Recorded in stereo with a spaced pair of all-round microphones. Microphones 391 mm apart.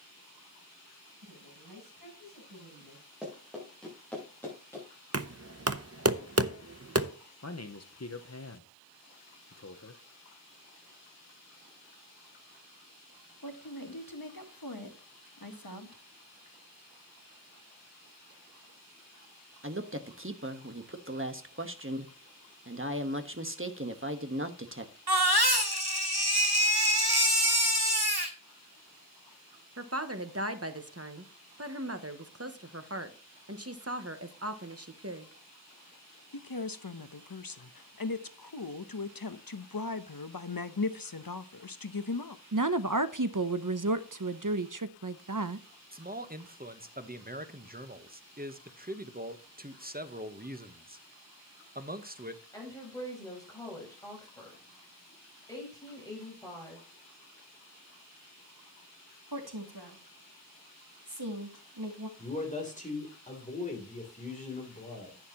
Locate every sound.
1.2 s a woman speaking: 60° right (ahead or behind), 7.5 m
3.2 s running footsteps: centre (ahead or behind), 6.5 m; by 4.8 s 5° left (ahead or behind), 8 m
5.1 s knocking: 40° right (ahead or behind), 0.6 m
7.4 s a man speaking: 40° left (ahead or behind), 0.9 m
13.4 s a woman speaking: 60° left (ahead or behind), 1.6 m
19.6 s a woman speaking: 30° right (ahead or behind), 1.2 m
25.1 s a baby crying: 70° right (ahead or behind), 1.7 m
29.8 s a woman speaking: 35° right (ahead or behind), 1.1 m
36.3 s a woman speaking: 60° left (ahead or behind), 0.8 m
42.5 s a woman speaking: 50° right (ahead or behind), 0.7 m
45.9 s a man speaking: 25° right (ahead or behind), 0.9 m
52.5 s a woman speaking: 10° left (ahead or behind), 7 m
59.3 s a woman speaking: 75° right (ahead or behind), 2 m
62.2 s a man speaking: 20° left (ahead or behind), 3 m